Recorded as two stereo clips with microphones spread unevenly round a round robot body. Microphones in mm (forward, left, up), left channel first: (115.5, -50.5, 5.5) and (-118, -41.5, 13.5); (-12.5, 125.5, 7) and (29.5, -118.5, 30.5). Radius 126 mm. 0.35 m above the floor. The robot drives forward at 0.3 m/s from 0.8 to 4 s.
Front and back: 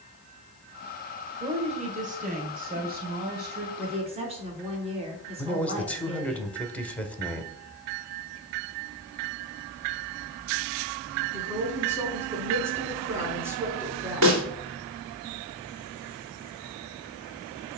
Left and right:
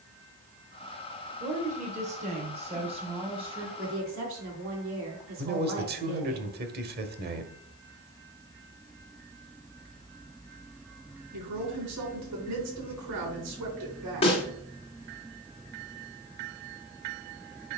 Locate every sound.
1.4 s a woman speaking: 130° right, 1.7 m; by 3.7 s 150° right, 2 m
3.8 s a woman speaking: 115° right, 3.5 m; by 6.4 s 120° right, 3.5 m
5.4 s a man speaking: 80° right, 1.2 m
11.3 s a woman speaking: 100° right, 3.5 m
14.2 s a snare drum: 165° left, 2.5 m